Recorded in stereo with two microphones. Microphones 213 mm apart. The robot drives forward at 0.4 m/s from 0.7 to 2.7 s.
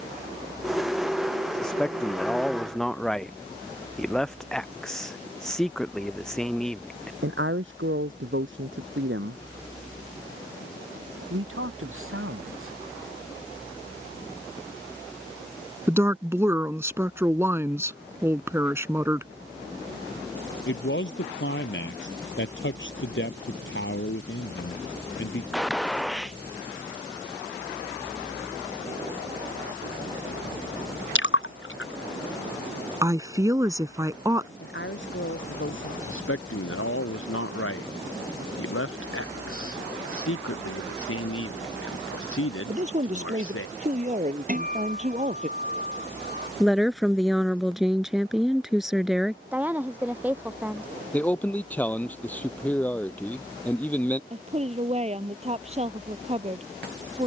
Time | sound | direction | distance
1.5 | a man speaking | 5° left (ahead or behind) | ?
7.2 | a woman speaking | 65° right (ahead or behind) | ?
11.3 | a man speaking | 75° right (ahead or behind) | ?
15.9 | a woman speaking | 10° right (ahead or behind) | ?
20.7 | a man speaking | 60° left (ahead or behind) | ?
25.5 | a gunshot | centre (ahead or behind) | ?
31.1 | a splash | 65° left (ahead or behind) | ?
33.0 | a woman speaking | 15° right (ahead or behind) | ?
34.6 | a woman speaking | 60° left (ahead or behind) | ?
36.0 | a man speaking | 80° left | ?
42.7 | a man speaking | 35° right (ahead or behind) | ?
44.5 | a guitar | 40° right (ahead or behind) | ?
46.6 | a woman speaking | centre (ahead or behind) | ?
49.5 | a woman speaking | 10° right (ahead or behind) | ?
51.1 | a man speaking | 5° left (ahead or behind) | ?
54.3 | a woman speaking | 30° right (ahead or behind) | ?